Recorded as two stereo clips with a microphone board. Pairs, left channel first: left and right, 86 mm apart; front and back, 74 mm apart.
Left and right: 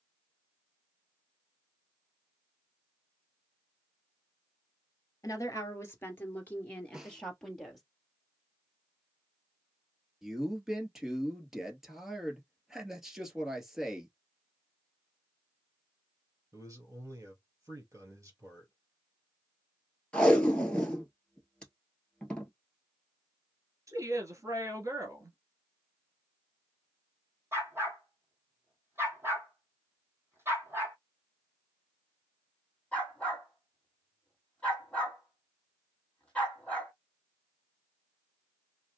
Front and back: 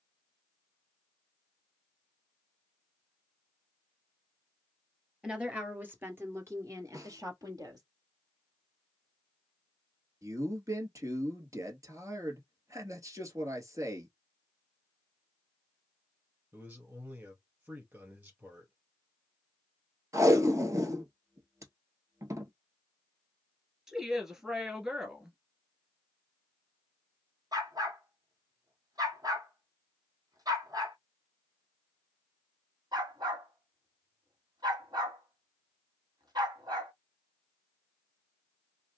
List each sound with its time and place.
5.2 s a woman speaking: 110° left, 1.5 m; by 7.8 s straight behind, 2 m
6.9 s a snare drum: 170° right, 1.0 m
10.2 s a man speaking: 175° right, 1.5 m
16.5 s a man speaking: 125° right, 2.0 m
20.1 s tape being pulled: 165° left, 1.1 m
23.9 s a woman speaking: 100° right, 1.3 m
27.5 s a dog barking: 150° right, 1.3 m
32.9 s a dog barking: 165° left, 1.9 m